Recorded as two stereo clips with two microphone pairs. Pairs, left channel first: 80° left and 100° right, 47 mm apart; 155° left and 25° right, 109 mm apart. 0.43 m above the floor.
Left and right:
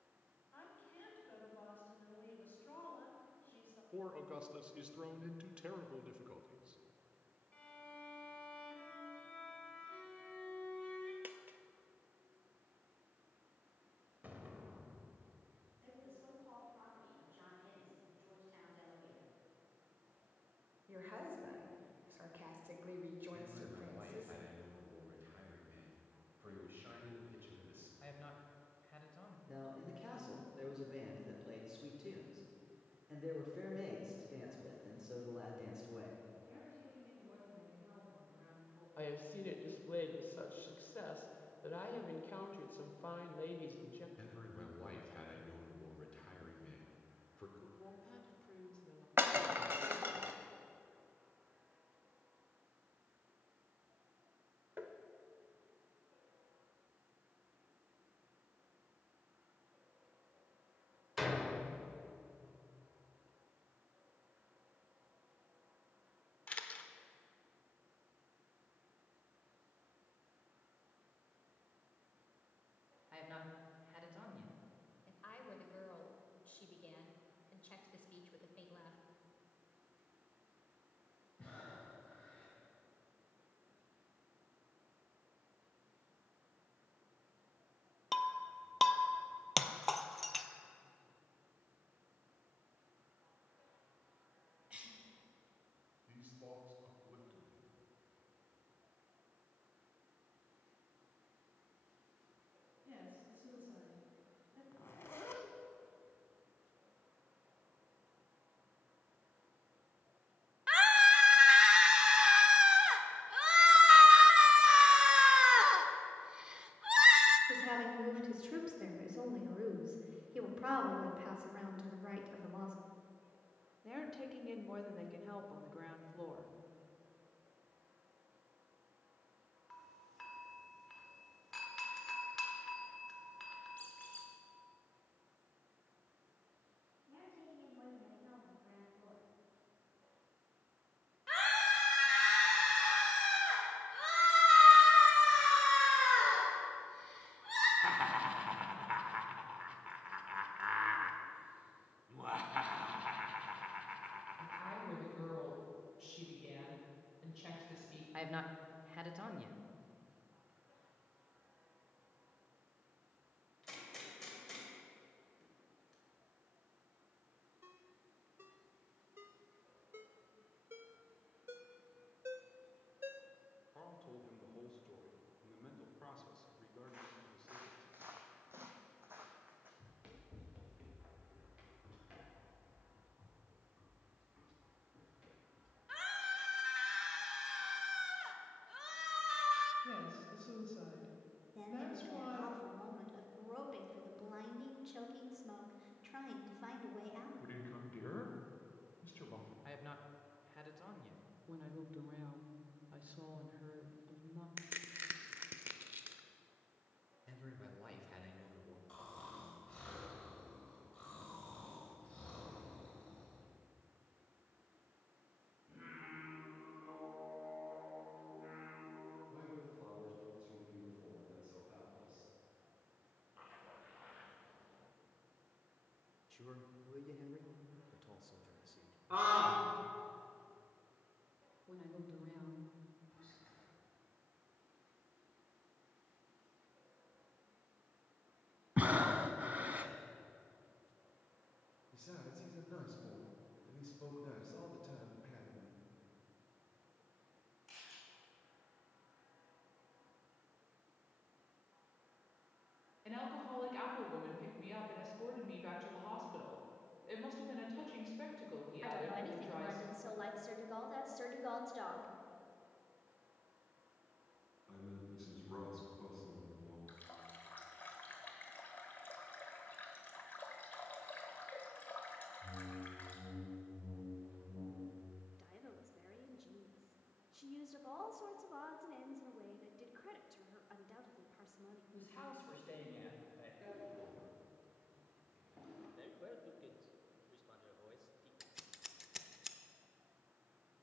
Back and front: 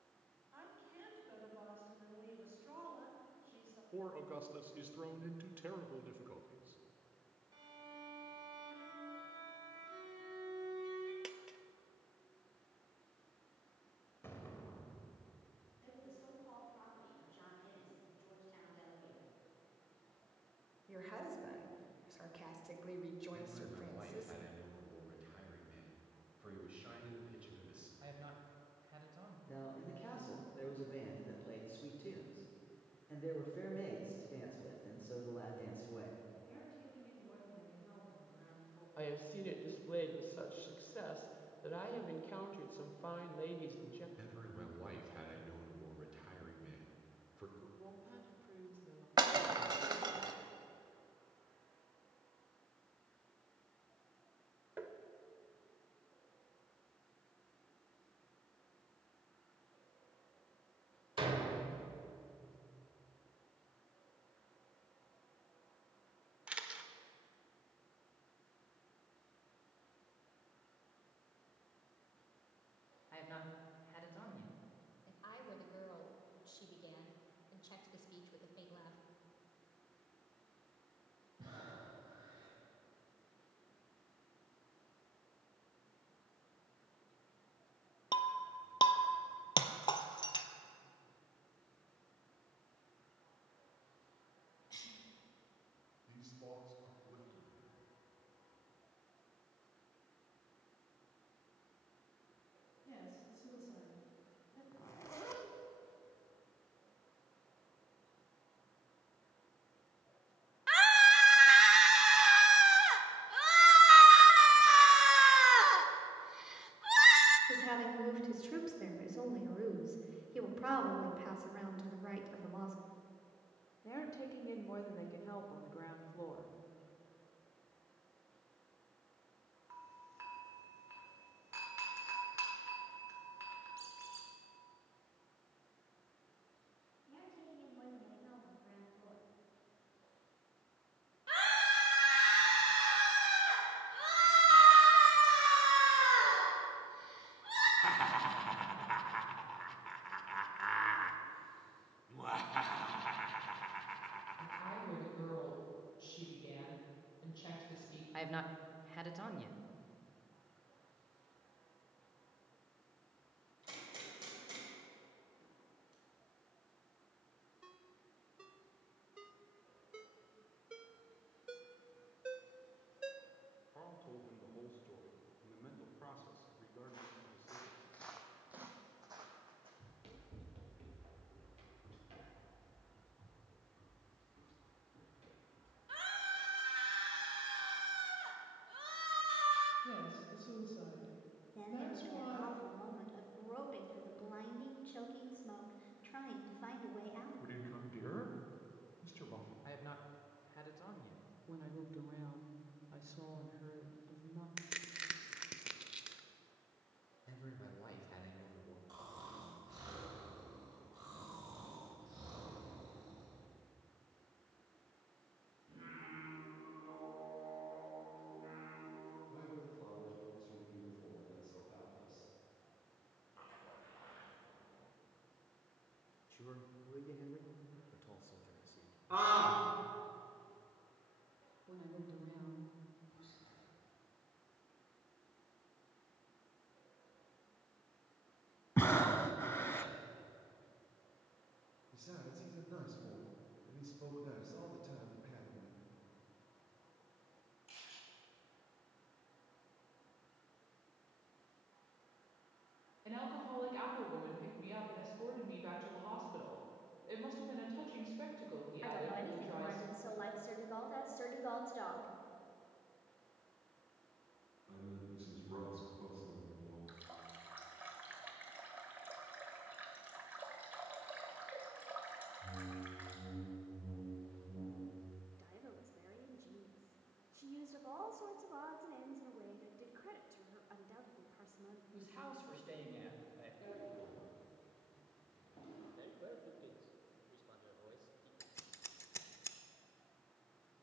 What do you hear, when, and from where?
0.5 s a woman speaking: 45° left, 2.5 m
3.9 s a man speaking: 80° right, 0.8 m
7.5 s a violin: 25° left, 2 m
11.2 s a dropped coin: 110° right, 0.5 m
14.2 s an explosion: 140° right, 1.0 m
15.8 s a woman speaking: 135° right, 4.5 m
20.9 s a woman speaking: 110° right, 1.7 m
23.3 s a man speaking: 100° right, 2.5 m
28.0 s a man speaking: 20° left, 1.6 m
29.5 s a man speaking: 155° right, 1.2 m
36.4 s a woman speaking: 120° right, 5 m
39.0 s a woman speaking: 90° left, 1.1 m
44.2 s a man speaking: 55° left, 1.1 m
47.6 s a woman speaking: 35° left, 1.2 m
49.2 s breaking glass: 70° right, 0.8 m
54.8 s tapping: 90° right, 0.8 m
61.2 s a door slam: 10° right, 1.0 m
66.5 s a camera shutter: 55° left, 0.7 m
73.1 s a man speaking: 145° right, 1.6 m
75.1 s a woman speaking: 125° left, 1.3 m
81.4 s breathing: 20° left, 4.5 m
88.1 s breaking glass: 170° left, 0.6 m
94.7 s a cough: 155° right, 1.9 m
96.1 s a man speaking: 60° right, 1.8 m
102.8 s a woman speaking: 140° right, 3.5 m
104.7 s a zipper: 100° left, 1.0 m
110.7 s a scream: 105° right, 0.7 m
117.5 s a woman speaking: 100° right, 1.4 m
123.8 s a woman speaking: 175° right, 0.9 m
129.7 s a doorbell: 5° left, 1.5 m
133.8 s a squeak: 40° left, 1.6 m
137.1 s a woman speaking: 120° right, 4.5 m
141.3 s a scream: straight ahead, 1.6 m
147.8 s laughter: 120° right, 1.1 m
154.4 s a woman speaking: 175° right, 2 m
158.1 s a man speaking: 120° right, 0.8 m
163.6 s a gunshot: 5° left, 2.5 m
167.6 s a ringtone: 105° right, 0.5 m
173.8 s a man speaking: 120° left, 1.1 m
176.9 s footsteps: 160° right, 1.9 m; by 179.7 s 55° right, 1.7 m
179.8 s running footsteps: 40° right, 2.5 m; by 185.7 s 25° right, 7.5 m
185.9 s a scream: 25° right, 1.3 m
189.8 s a woman speaking: 145° left, 2 m
191.6 s a woman speaking: 170° right, 1.4 m
197.4 s a man speaking: 100° left, 1.3 m
199.6 s a man speaking: 155° left, 0.8 m
201.5 s a woman speaking: 70° right, 0.9 m
204.6 s a crack: 105° right, 0.6 m
207.3 s a man speaking: 175° left, 1.3 m
208.9 s snoring: 20° left, 2.5 m
215.7 s singing: 50° right, 2.5 m
219.3 s a man speaking: 160° right, 4 m
223.3 s a splash: 140° right, 4 m
226.3 s a man speaking: 155° left, 0.9 m
229.1 s a scream: 85° right, 1.5 m
231.7 s a woman speaking: 20° right, 1.6 m
233.1 s whispering: 145° left, 2.5 m
238.8 s breathing: 140° right, 0.5 m
241.9 s a man speaking: 15° left, 1.4 m
247.7 s a camera shutter: 175° left, 5 m
253.1 s a woman speaking: 5° right, 1.3 m
258.8 s a woman speaking: 165° left, 1.3 m
264.7 s a man speaking: 5° right, 4 m
266.9 s a running tap: 50° left, 1.2 m
272.4 s a whoosh: 65° right, 4.5 m
275.4 s a woman speaking: 20° right, 0.7 m
281.9 s a man speaking: 50° left, 1.9 m
283.6 s a drawer: straight behind, 2.5 m
286.0 s a man speaking: 20° right, 1.0 m
288.4 s scissors: 175° right, 0.5 m